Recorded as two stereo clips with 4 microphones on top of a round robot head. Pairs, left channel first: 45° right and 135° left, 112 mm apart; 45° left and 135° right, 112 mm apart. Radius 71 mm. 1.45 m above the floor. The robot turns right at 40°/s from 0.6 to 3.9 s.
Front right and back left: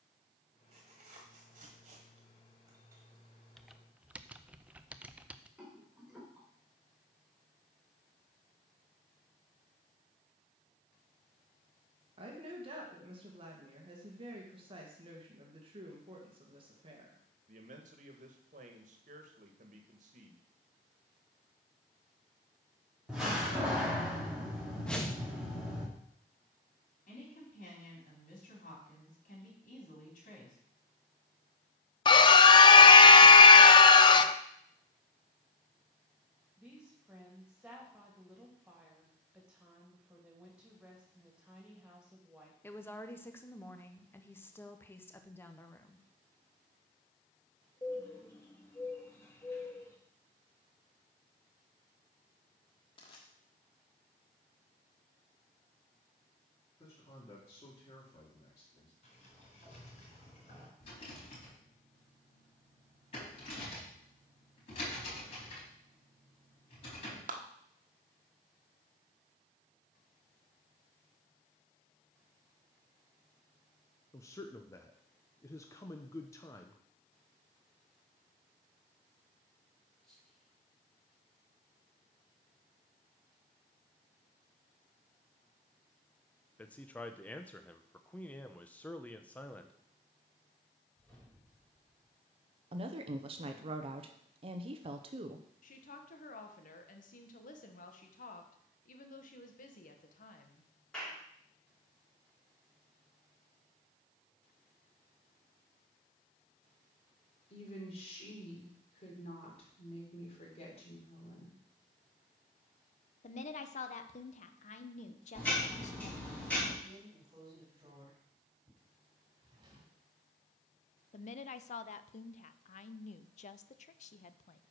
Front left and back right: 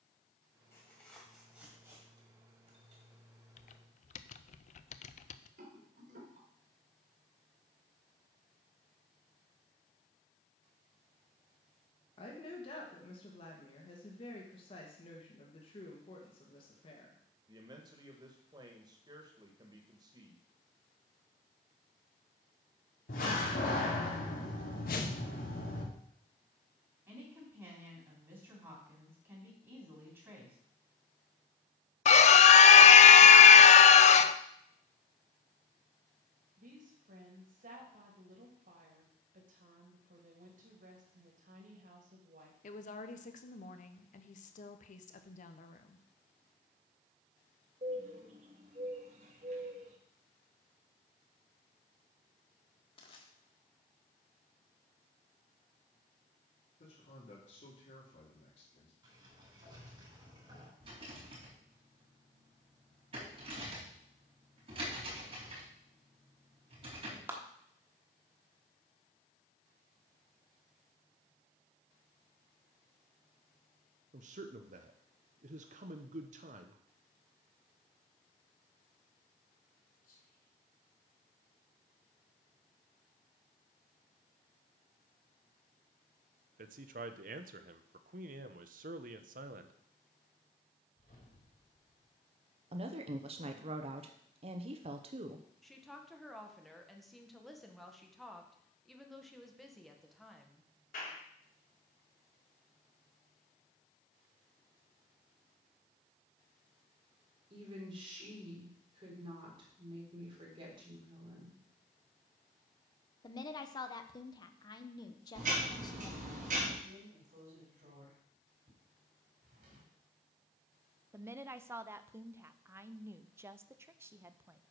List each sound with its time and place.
0.7 s tearing paper: 110° left, 1.6 m; by 3.0 s 155° right, 1.6 m
3.6 s typing on a keyboard: 45° left, 0.5 m; by 5.5 s 55° left, 0.5 m
5.6 s a rattle: 140° right, 2.5 m
12.2 s a woman speaking: 90° left, 1.8 m
17.5 s a man speaking: 165° left, 1.5 m
23.1 s a door slam: 50° left, 2.5 m
24.9 s a whoosh: 40° left, 1.0 m
27.1 s a woman speaking: 65° right, 4 m
32.0 s a scream: 10° left, 0.7 m
36.6 s a woman speaking: 140° right, 3 m
42.6 s a woman speaking: 30° left, 1.0 m
47.8 s a bird: 115° right, 1.1 m
53.0 s crushing: straight ahead, 1.4 m
56.8 s a man speaking: 20° left, 2.5 m
59.0 s a sliding door: 80° right, 5 m
60.8 s a rattle: 90° right, 4 m
67.3 s a clap: 150° left, 1.3 m
74.1 s a man speaking: 110° right, 0.7 m
80.0 s whispering: 45° left, 4 m
86.6 s a man speaking: 120° right, 0.7 m
91.0 s a whoosh: 40° left, 5 m
92.7 s a woman speaking: straight behind, 0.7 m
95.6 s a woman speaking: 45° right, 1.5 m
100.9 s a clap: 40° left, 4 m
107.5 s a woman speaking: 85° right, 3.5 m
113.2 s a woman speaking: 15° right, 0.9 m
115.3 s ticking: 120° right, 4 m
116.8 s a drawer: 165° right, 2 m
121.1 s a woman speaking: 65° right, 0.6 m